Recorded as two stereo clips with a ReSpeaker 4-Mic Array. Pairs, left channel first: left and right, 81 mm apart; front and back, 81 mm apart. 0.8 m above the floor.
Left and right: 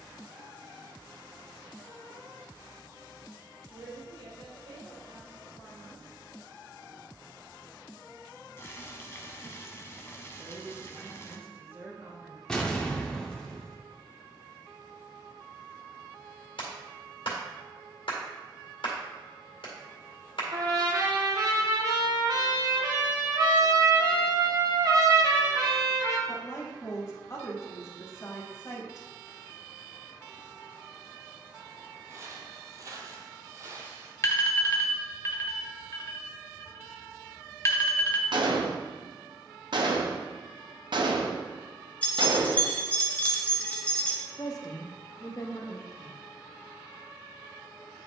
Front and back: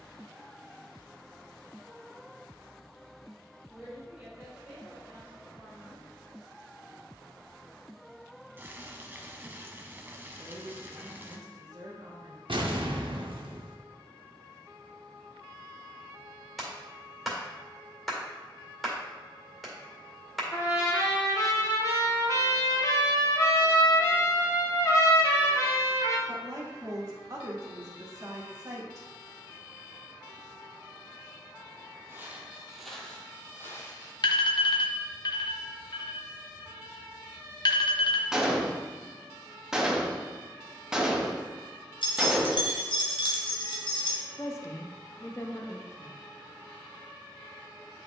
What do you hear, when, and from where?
3.7 s a woman speaking: 90° right, 2.5 m
8.6 s boiling: 130° left, 0.8 m
10.4 s a woman speaking: 150° right, 1.2 m
12.5 s an explosion: 170° left, 0.9 m
16.6 s a clap: 90° left, 1.8 m
20.5 s a trumpet: 50° right, 1.1 m
26.3 s a woman speaking: 135° left, 1.7 m
32.1 s footsteps: 125° right, 1.1 m; by 34.1 s 40° right, 1.3 m
34.2 s an alarm: 30° left, 0.7 m
38.3 s a gunshot: 100° right, 0.7 m
42.0 s keys jangling: 15° left, 1.0 m
44.4 s a woman speaking: 50° left, 0.8 m